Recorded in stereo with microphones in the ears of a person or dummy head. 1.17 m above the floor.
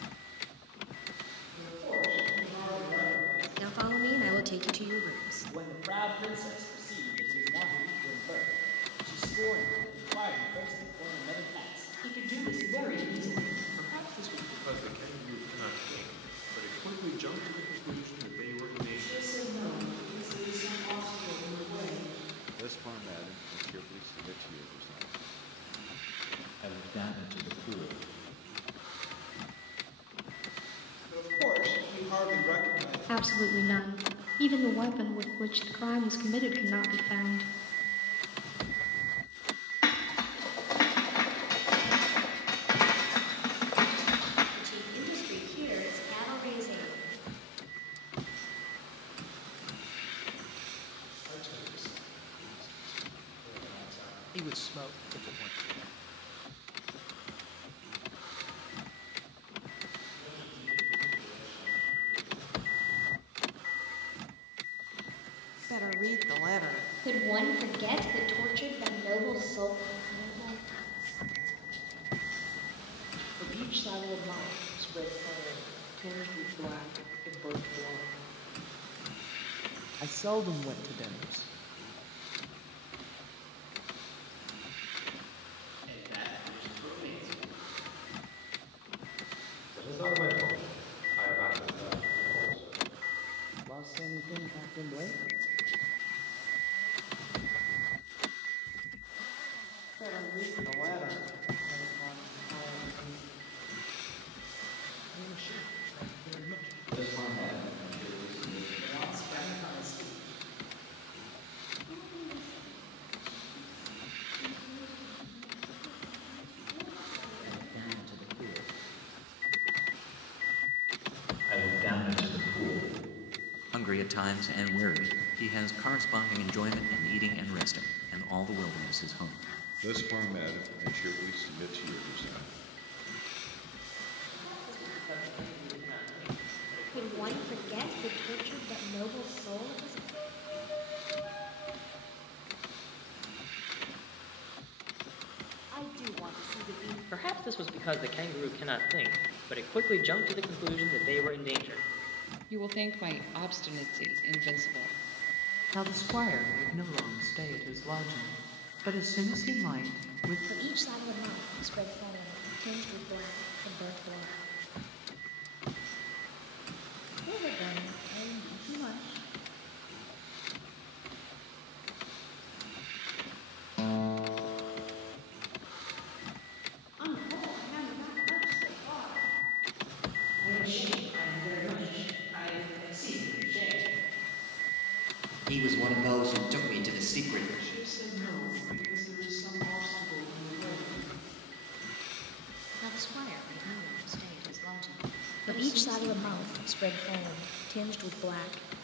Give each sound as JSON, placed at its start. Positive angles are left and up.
{"t": 1.5, "sound": "a woman speaking", "side_deg": -60, "distance_m": 5.5}
{"t": 3.6, "sound": "a woman speaking", "side_deg": -75, "distance_m": 0.9}
{"t": 5.5, "sound": "a man speaking", "side_deg": -25, "distance_m": 1.8}
{"t": 12.0, "sound": "a woman speaking", "side_deg": 20, "distance_m": 5.5}
{"t": 13.8, "sound": "a man speaking", "side_deg": -70, "distance_m": 1.7}
{"t": 19.0, "sound": "a woman speaking", "side_deg": -40, "distance_m": 4.0}
{"t": 22.6, "sound": "a man speaking", "side_deg": -15, "distance_m": 0.6}
{"t": 26.6, "sound": "a man speaking", "side_deg": 35, "distance_m": 0.9}
{"t": 31.1, "sound": "a woman speaking", "side_deg": 75, "distance_m": 2.5}
{"t": 33.1, "sound": "a woman speaking", "side_deg": 10, "distance_m": 1.3}
{"t": 39.8, "sound": "dishes clattering", "side_deg": 20, "distance_m": 0.6}
{"t": 44.5, "sound": "a woman speaking", "side_deg": -85, "distance_m": 2.0}
{"t": 51.3, "sound": "a man speaking", "side_deg": 35, "distance_m": 7.0}
{"t": 54.3, "sound": "a man speaking", "side_deg": 0, "distance_m": 0.5}
{"t": 60.2, "sound": "a man speaking", "side_deg": -70, "distance_m": 7.0}
{"t": 65.7, "sound": "a woman speaking", "side_deg": -70, "distance_m": 0.7}
{"t": 67.0, "sound": "a woman speaking", "side_deg": -25, "distance_m": 1.8}
{"t": 69.8, "sound": "a child speaking", "side_deg": -25, "distance_m": 1.3}
{"t": 73.4, "sound": "a woman speaking", "side_deg": -10, "distance_m": 1.9}
{"t": 80.0, "sound": "a woman speaking", "side_deg": -15, "distance_m": 0.6}
{"t": 85.9, "sound": "a man speaking", "side_deg": -80, "distance_m": 2.5}
{"t": 89.8, "sound": "a man speaking", "side_deg": 15, "distance_m": 3.0}
{"t": 93.7, "sound": "a man speaking", "side_deg": -10, "distance_m": 0.8}
{"t": 100.0, "sound": "a woman speaking", "side_deg": 20, "distance_m": 2.5}
{"t": 105.1, "sound": "a man speaking", "side_deg": 40, "distance_m": 1.0}
{"t": 106.9, "sound": "a man speaking", "side_deg": 5, "distance_m": 7.5}
{"t": 108.8, "sound": "a man speaking", "side_deg": 55, "distance_m": 4.0}
{"t": 111.9, "sound": "a woman speaking", "side_deg": 25, "distance_m": 3.0}
{"t": 117.4, "sound": "a man speaking", "side_deg": -60, "distance_m": 0.9}
{"t": 121.5, "sound": "a man speaking", "side_deg": 5, "distance_m": 4.0}
{"t": 123.7, "sound": "a man speaking", "side_deg": 65, "distance_m": 0.8}
{"t": 129.8, "sound": "a man speaking", "side_deg": -55, "distance_m": 1.0}
{"t": 134.3, "sound": "a man speaking", "side_deg": -45, "distance_m": 3.5}
{"t": 136.9, "sound": "a woman speaking", "side_deg": 15, "distance_m": 1.7}
{"t": 140.1, "sound": "a violin", "side_deg": 10, "distance_m": 6.0}
{"t": 145.7, "sound": "a woman speaking", "side_deg": -10, "distance_m": 1.1}
{"t": 147.1, "sound": "a man speaking", "side_deg": 10, "distance_m": 0.9}
{"t": 152.5, "sound": "a woman speaking", "side_deg": -40, "distance_m": 0.7}
{"t": 155.7, "sound": "a woman speaking", "side_deg": -15, "distance_m": 0.9}
{"t": 160.5, "sound": "a woman speaking", "side_deg": -60, "distance_m": 1.0}
{"t": 167.3, "sound": "a woman speaking", "side_deg": 55, "distance_m": 0.7}
{"t": 173.8, "sound": "a guitar", "side_deg": 35, "distance_m": 0.7}
{"t": 177.0, "sound": "a woman speaking", "side_deg": 50, "distance_m": 3.0}
{"t": 180.4, "sound": "a man speaking", "side_deg": -20, "distance_m": 4.0}
{"t": 185.5, "sound": "a man speaking", "side_deg": -45, "distance_m": 2.5}
{"t": 187.6, "sound": "a woman speaking", "side_deg": 45, "distance_m": 4.0}
{"t": 192.8, "sound": "a woman speaking", "side_deg": -55, "distance_m": 1.4}
{"t": 195.5, "sound": "a woman speaking", "side_deg": 40, "distance_m": 0.6}